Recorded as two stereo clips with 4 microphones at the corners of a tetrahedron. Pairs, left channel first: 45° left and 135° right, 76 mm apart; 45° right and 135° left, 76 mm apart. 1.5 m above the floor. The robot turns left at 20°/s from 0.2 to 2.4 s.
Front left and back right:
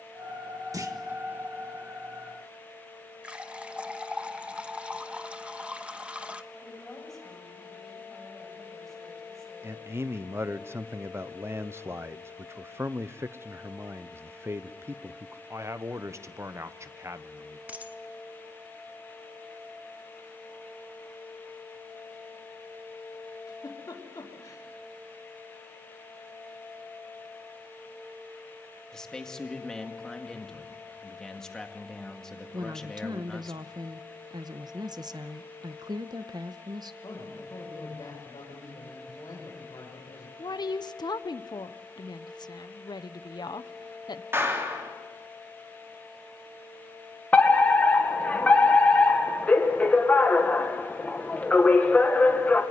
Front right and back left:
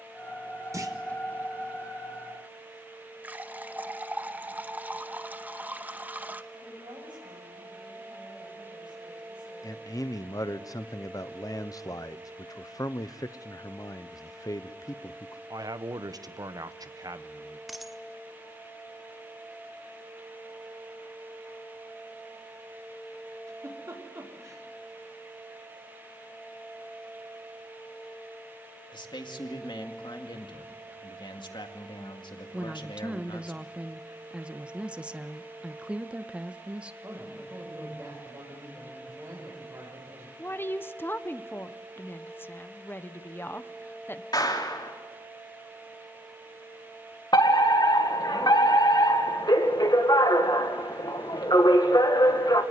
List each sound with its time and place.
0.7 s a clunk: straight behind, 1.4 m; by 1.0 s 175° left, 1.4 m
3.2 s a running tap: 170° left, 0.7 m
6.5 s a woman speaking: 130° left, 8 m
9.6 s a man speaking: 80° right, 0.7 m
15.5 s a man speaking: 170° left, 0.9 m
17.7 s a dropped coin: 140° right, 1.1 m
23.5 s a giggle: 90° left, 4.5 m
28.9 s a man speaking: 40° right, 2 m
32.5 s a woman speaking: 150° right, 0.8 m
37.0 s a man speaking: 80° left, 5 m
40.4 s a woman speaking: 15° left, 0.8 m
44.3 s a clap: 75° right, 3.5 m
47.3 s a fire alarm: 25° right, 2 m